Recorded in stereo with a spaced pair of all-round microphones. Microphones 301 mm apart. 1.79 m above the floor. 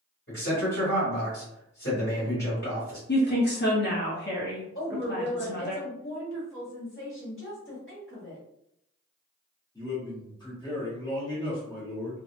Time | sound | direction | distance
0.3 | a man speaking | 40° left (ahead or behind) | 1.3 m
3.1 | a woman speaking | 35° left (ahead or behind) | 0.7 m
4.8 | a woman speaking | 30° left (ahead or behind) | 1.4 m
9.8 | a man speaking | 15° left (ahead or behind) | 0.8 m